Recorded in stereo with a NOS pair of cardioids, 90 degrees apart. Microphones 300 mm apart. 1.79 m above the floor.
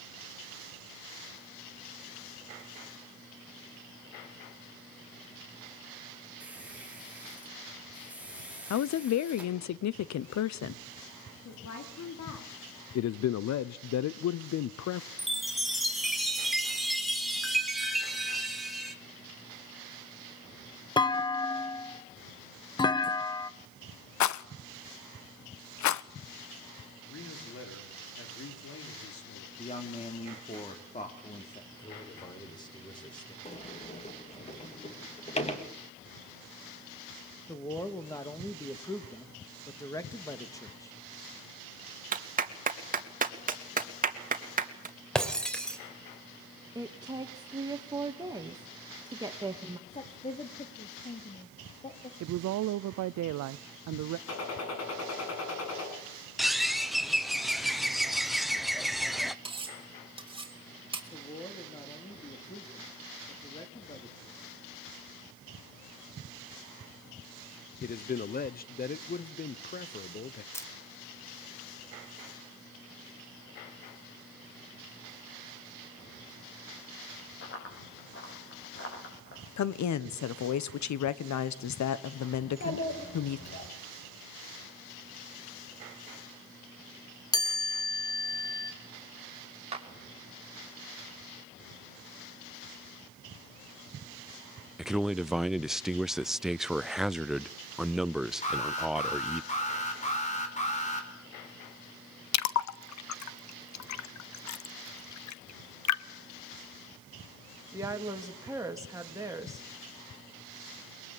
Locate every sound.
6.4 s a squeak: 5° right, 3.5 m
8.7 s a woman speaking: 60° left, 1.0 m
11.4 s a woman speaking: 60° left, 4.5 m
12.9 s a man speaking: 60° left, 0.8 m
15.2 s a chime: straight ahead, 3 m
21.0 s a clunk: 15° left, 0.6 m
24.2 s a rattle: 70° left, 1.0 m
27.1 s a man speaking: 45° left, 5.5 m
29.6 s a woman speaking: 20° left, 3.5 m
31.7 s a man speaking: 15° left, 8 m
33.5 s a sliding door: 20° left, 3 m
37.5 s a man speaking: 10° left, 2.5 m
42.1 s a clap: 25° right, 2.5 m
45.1 s breaking glass: straight ahead, 4.5 m
46.8 s a woman speaking: 10° right, 2.5 m
49.9 s a woman speaking: 20° left, 3 m
52.2 s a woman speaking: 65° right, 0.7 m
54.3 s a gunshot: 55° left, 10 m
56.4 s a bird: straight ahead, 1.1 m
59.5 s cutlery clinking: 15° right, 3.5 m
61.1 s a man speaking: 15° left, 3.5 m
67.8 s a man speaking: 30° left, 0.9 m
70.5 s a camera shutter: 10° left, 1.4 m
77.4 s running footsteps: 40° left, 9 m
79.6 s a woman speaking: 60° left, 1.5 m
82.4 s a child speaking: 40° left, 6 m
87.3 s a chime: 10° left, 3.5 m
89.7 s a clap: 20° right, 6 m
94.8 s a man speaking: straight ahead, 0.6 m
98.4 s an alarm: 25° left, 5.5 m
102.3 s a splash: 60° left, 1.1 m
107.7 s a woman speaking: 10° right, 3.5 m